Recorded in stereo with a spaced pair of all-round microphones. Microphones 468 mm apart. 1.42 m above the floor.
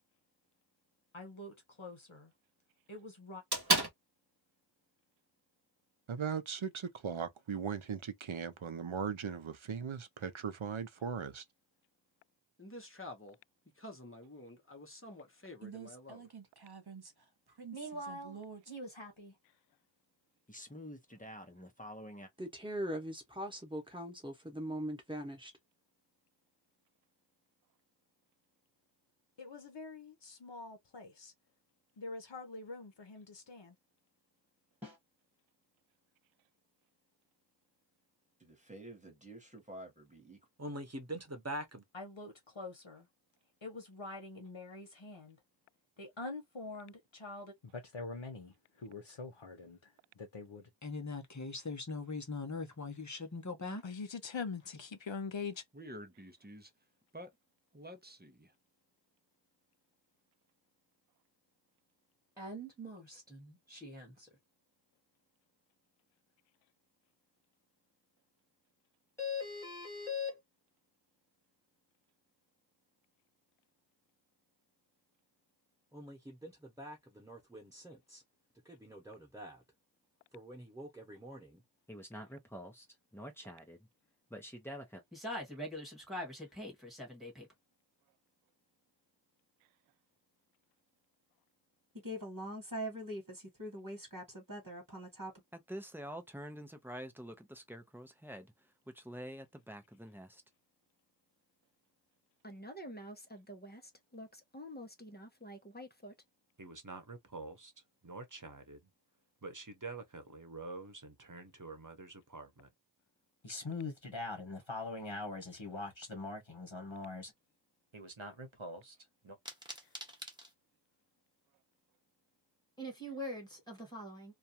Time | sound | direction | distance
1.1 | a woman speaking | 80° left | 1.2 m
3.5 | a door slam | 55° right (ahead or behind) | 1.0 m
6.1 | a man speaking | 80° right | 0.5 m
12.6 | a man speaking | 30° left (ahead or behind) | 0.8 m
15.6 | a woman speaking | 55° right (ahead or behind) | 0.8 m
17.7 | a woman speaking | 75° left (ahead or behind) | 1.2 m
20.5 | a man speaking | 15° left (ahead or behind) | 0.7 m
22.4 | a woman speaking | 10° right (ahead or behind) | 0.6 m
29.4 | a woman speaking | 65° left (ahead or behind) | 0.6 m
34.8 | a snare drum | 5° right (ahead or behind) | 1.4 m
38.4 | a man speaking | 15° right (ahead or behind) | 1.2 m
40.6 | a man speaking | 35° right (ahead or behind) | 0.7 m
41.9 | a woman speaking | 75° left (ahead or behind) | 0.9 m
47.6 | a man speaking | 80° left | 0.7 m
50.8 | a woman speaking | 40° left (ahead or behind) | 0.7 m
53.8 | a woman speaking | 70° left (ahead or behind) | 0.6 m
55.7 | a man speaking | 20° right (ahead or behind) | 0.5 m
62.4 | a woman speaking | 10° right (ahead or behind) | 1.2 m
69.2 | a doorbell | 5° left (ahead or behind) | 1.5 m
75.9 | a man speaking | 5° right (ahead or behind) | 0.7 m
81.9 | a man speaking | 5° left (ahead or behind) | 0.6 m
85.1 | a man speaking | centre (ahead or behind) | 1.5 m
92.0 | a woman speaking | 45° right (ahead or behind) | 1.1 m
95.5 | a man speaking | 5° right (ahead or behind) | 0.5 m
102.4 | a woman speaking | 20° left (ahead or behind) | 0.6 m
106.6 | a man speaking | 40° right (ahead or behind) | 0.7 m
113.4 | a man speaking | 70° left (ahead or behind) | 1.2 m
117.9 | a man speaking | 80° right | 0.9 m
119.5 | a pop | 10° right (ahead or behind) | 0.8 m
122.8 | a woman speaking | 10° left (ahead or behind) | 1.4 m